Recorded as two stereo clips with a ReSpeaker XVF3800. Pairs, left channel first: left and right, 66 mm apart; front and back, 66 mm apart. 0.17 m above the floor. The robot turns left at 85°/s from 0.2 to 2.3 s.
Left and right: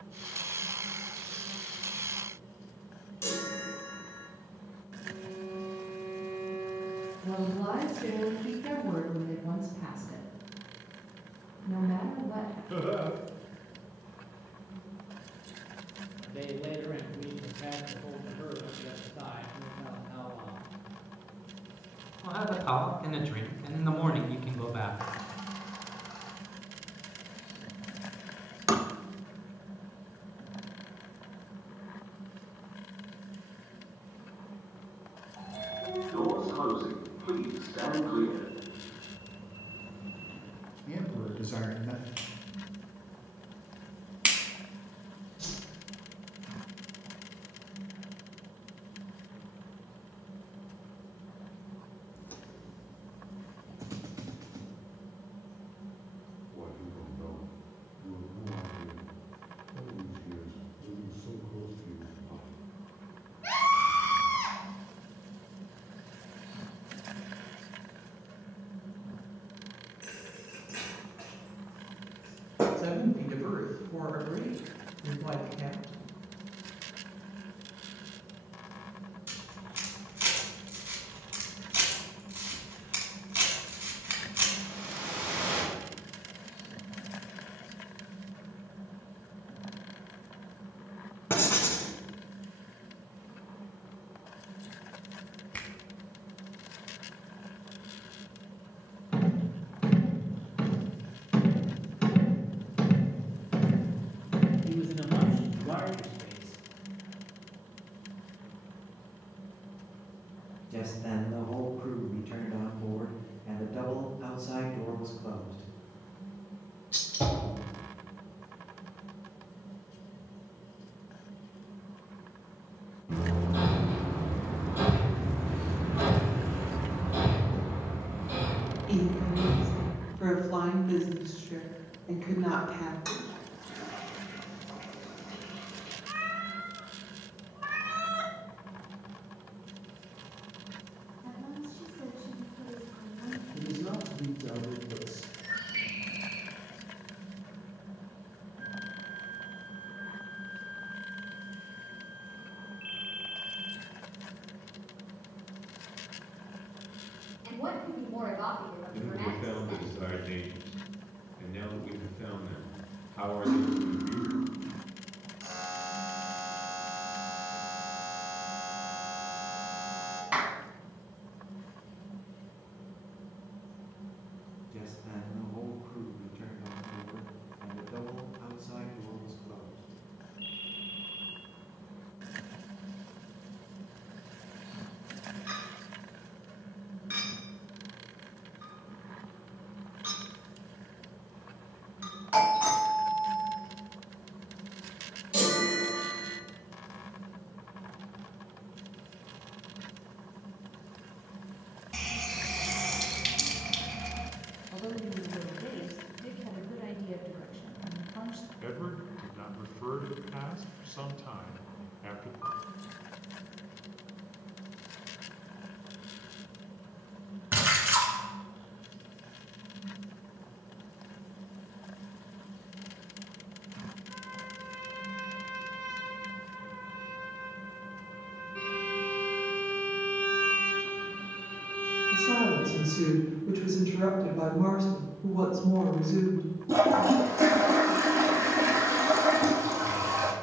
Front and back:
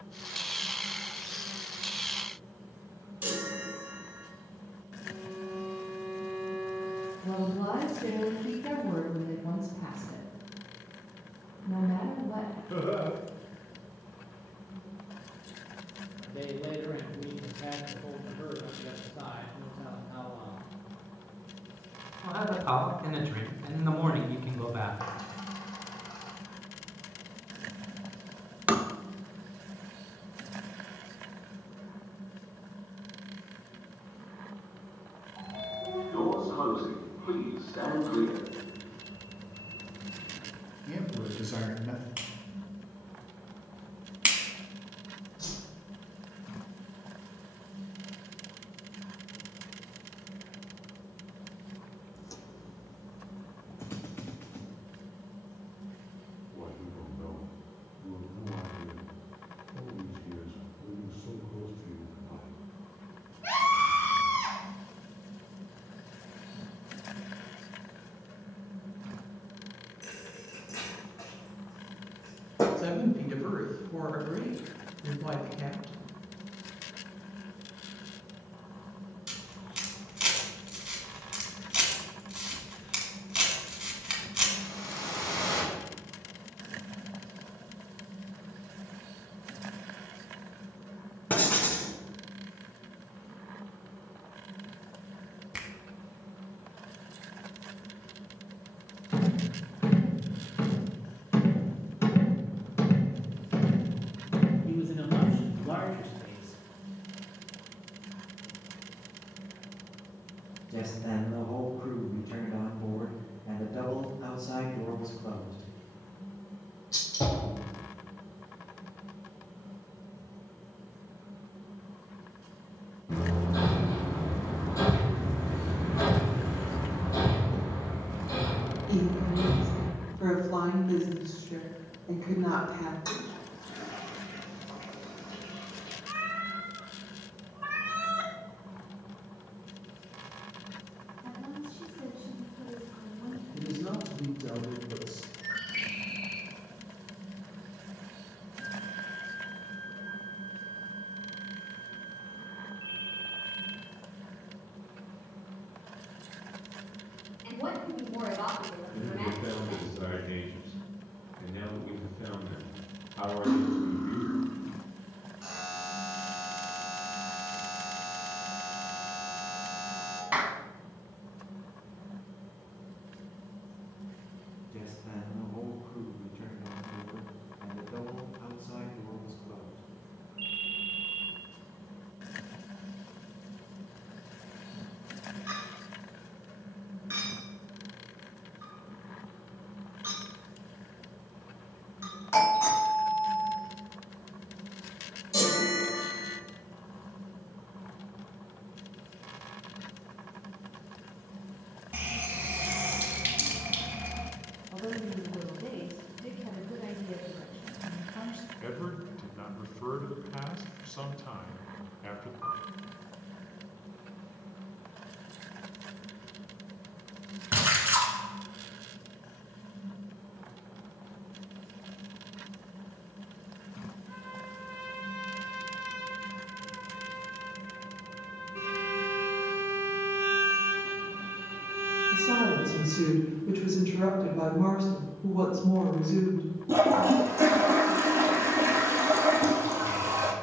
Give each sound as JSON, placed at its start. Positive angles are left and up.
{"t": 3.2, "sound": "a chime", "azimuth_deg": 125, "distance_m": 1.0}
{"t": 5.0, "sound": "a violin", "azimuth_deg": -80, "distance_m": 2.5}
{"t": 7.2, "sound": "a woman speaking", "azimuth_deg": -10, "distance_m": 2.5}
{"t": 12.7, "sound": "laughter", "azimuth_deg": -10, "distance_m": 1.7}
{"t": 16.2, "sound": "a man speaking", "azimuth_deg": -25, "distance_m": 3.0}
{"t": 22.2, "sound": "a man speaking", "azimuth_deg": 155, "distance_m": 1.2}
{"t": 25.0, "sound": "a dropped coin", "azimuth_deg": 5, "distance_m": 1.8}
{"t": 28.7, "sound": "tapping", "azimuth_deg": -115, "distance_m": 0.6}
{"t": 35.4, "sound": "a sliding door", "azimuth_deg": -45, "distance_m": 4.0}
{"t": 40.9, "sound": "a man speaking", "azimuth_deg": 85, "distance_m": 1.5}
{"t": 42.2, "sound": "a clap", "azimuth_deg": -135, "distance_m": 1.5}
{"t": 45.4, "sound": "a whoosh", "azimuth_deg": 5, "distance_m": 3.5}
{"t": 52.1, "sound": "footsteps", "azimuth_deg": 35, "distance_m": 0.5}
{"t": 56.5, "sound": "a man speaking", "azimuth_deg": -60, "distance_m": 4.5}
{"t": 63.4, "sound": "a scream", "azimuth_deg": 35, "distance_m": 2.5}
{"t": 70.0, "sound": "a thud", "azimuth_deg": -35, "distance_m": 3.0}
{"t": 72.8, "sound": "a woman speaking", "azimuth_deg": -80, "distance_m": 2.5}
{"t": 79.3, "sound": "a camera shutter", "azimuth_deg": -110, "distance_m": 1.9}
{"t": 84.6, "sound": "a whoosh", "azimuth_deg": -30, "distance_m": 4.5}
{"t": 91.3, "sound": "writing", "azimuth_deg": 50, "distance_m": 1.4}
{"t": 95.5, "sound": "a finger snap", "azimuth_deg": 120, "distance_m": 1.0}
{"t": 99.1, "sound": "a rattle", "azimuth_deg": 20, "distance_m": 1.5}
{"t": 104.7, "sound": "a man speaking", "azimuth_deg": -50, "distance_m": 3.5}
{"t": 110.7, "sound": "a man speaking", "azimuth_deg": -15, "distance_m": 3.0}
{"t": 116.9, "sound": "a gunshot", "azimuth_deg": -35, "distance_m": 3.5}
{"t": 123.1, "sound": "hammering", "azimuth_deg": -35, "distance_m": 4.0}
{"t": 128.9, "sound": "a woman speaking", "azimuth_deg": -5, "distance_m": 3.5}
{"t": 133.1, "sound": "a toilet flushing", "azimuth_deg": 5, "distance_m": 2.5}
{"t": 136.1, "sound": "a cat meowing", "azimuth_deg": -135, "distance_m": 0.9}
{"t": 141.2, "sound": "a woman speaking", "azimuth_deg": -120, "distance_m": 1.9}
{"t": 143.5, "sound": "a man speaking", "azimuth_deg": -90, "distance_m": 1.8}
{"t": 145.4, "sound": "a bird", "azimuth_deg": -80, "distance_m": 1.4}
{"t": 148.6, "sound": "a flute", "azimuth_deg": -50, "distance_m": 0.8}
{"t": 152.8, "sound": "a ringtone", "azimuth_deg": -155, "distance_m": 1.5}
{"t": 157.4, "sound": "a woman speaking", "azimuth_deg": -60, "distance_m": 4.5}
{"t": 158.9, "sound": "a man speaking", "azimuth_deg": 15, "distance_m": 3.5}
{"t": 163.4, "sound": "cutlery clinking", "azimuth_deg": -75, "distance_m": 2.5}
{"t": 165.4, "sound": "a buzzer", "azimuth_deg": -105, "distance_m": 1.9}
{"t": 170.3, "sound": "a clap", "azimuth_deg": -135, "distance_m": 0.9}
{"t": 174.7, "sound": "a man speaking", "azimuth_deg": -35, "distance_m": 1.5}
{"t": 180.4, "sound": "a ringtone", "azimuth_deg": 75, "distance_m": 2.0}
{"t": 185.5, "sound": "a clink", "azimuth_deg": -135, "distance_m": 1.6}
{"t": 192.3, "sound": "a doorbell", "azimuth_deg": -35, "distance_m": 3.0}
{"t": 195.3, "sound": "a chime", "azimuth_deg": -20, "distance_m": 4.0}
{"t": 201.9, "sound": "a running tap", "azimuth_deg": 170, "distance_m": 1.0}
{"t": 204.7, "sound": "a woman speaking", "azimuth_deg": 25, "distance_m": 1.1}
{"t": 208.6, "sound": "a man speaking", "azimuth_deg": -50, "distance_m": 1.0}
{"t": 212.4, "sound": "a piano", "azimuth_deg": 105, "distance_m": 2.0}
{"t": 217.5, "sound": "a splash", "azimuth_deg": -135, "distance_m": 1.6}
{"t": 224.1, "sound": "a trumpet", "azimuth_deg": -100, "distance_m": 2.5}
{"t": 228.6, "sound": "a violin", "azimuth_deg": 150, "distance_m": 0.9}
{"t": 232.1, "sound": "a woman speaking", "azimuth_deg": -50, "distance_m": 4.0}
{"t": 236.7, "sound": "a toilet flushing", "azimuth_deg": -130, "distance_m": 1.1}